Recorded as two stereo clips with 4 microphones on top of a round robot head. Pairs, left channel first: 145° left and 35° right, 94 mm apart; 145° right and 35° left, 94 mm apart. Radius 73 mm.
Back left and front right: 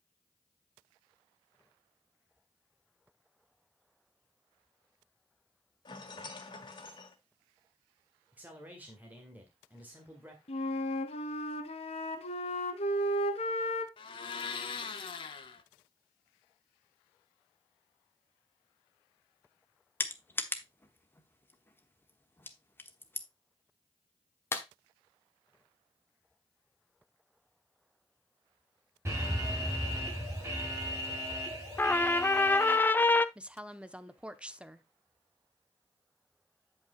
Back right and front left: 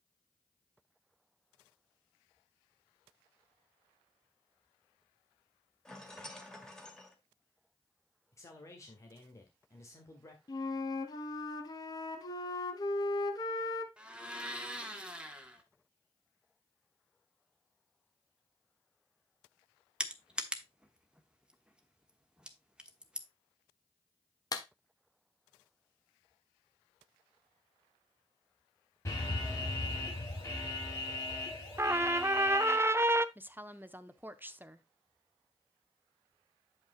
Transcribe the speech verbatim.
Acceleration had ended, and a simple breath. Miss Hallam is on the porch, sir.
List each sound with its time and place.
5.8 s a rattle: 130° left, 1.8 m
8.3 s a man speaking: 100° right, 1.8 m
10.5 s a flute: 165° left, 0.8 m
14.0 s a blender: 110° left, 0.8 m
20.0 s crushing: 105° left, 1.2 m
24.5 s a clap: 160° right, 1.4 m
29.1 s an alarm: 95° right, 7 m
31.8 s a trumpet: 85° left, 0.6 m
33.4 s a woman speaking: 25° left, 0.7 m